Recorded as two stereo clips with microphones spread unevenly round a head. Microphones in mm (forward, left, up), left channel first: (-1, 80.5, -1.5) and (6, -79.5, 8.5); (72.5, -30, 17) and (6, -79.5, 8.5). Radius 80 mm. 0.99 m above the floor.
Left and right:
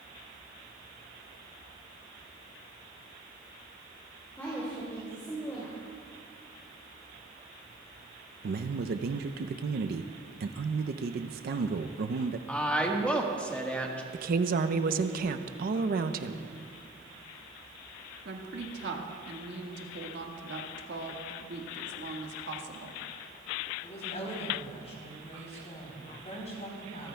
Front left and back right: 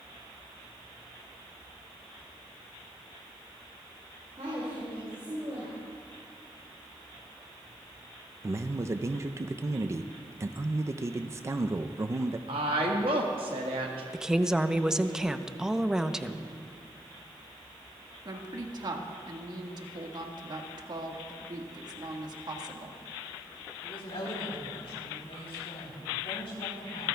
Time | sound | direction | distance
4.4 | a woman speaking | 170° left | 3.5 m
8.4 | a man speaking | 100° right | 0.5 m
12.5 | a woman speaking | 175° left | 1.4 m
14.1 | a woman speaking | 65° right | 0.7 m
18.2 | a woman speaking | 110° right | 1.7 m
23.8 | a woman speaking | 45° left | 3.5 m